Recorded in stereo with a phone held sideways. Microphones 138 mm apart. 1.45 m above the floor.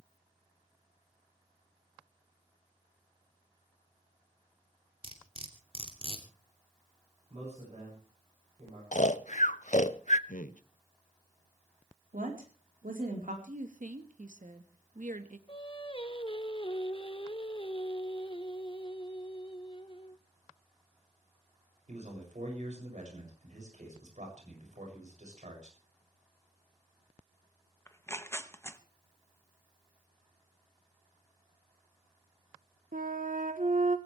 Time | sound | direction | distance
5.0 | cutlery clinking | 40° right (ahead or behind) | 2.5 m
7.3 | a man speaking | 55° right (ahead or behind) | 9 m
8.9 | snoring | 60° left (ahead or behind) | 0.7 m
10.3 | a man speaking | 70° left (ahead or behind) | 1.1 m
12.1 | a woman speaking | 80° right | 4.5 m
13.4 | a woman speaking | 70° right (ahead or behind) | 1.6 m
15.5 | singing | 40° left (ahead or behind) | 1.3 m
21.9 | a man speaking | 60° right (ahead or behind) | 7.5 m
27.9 | tearing paper | 20° left (ahead or behind) | 1.0 m
32.9 | a flute | 75° right (ahead or behind) | 1.2 m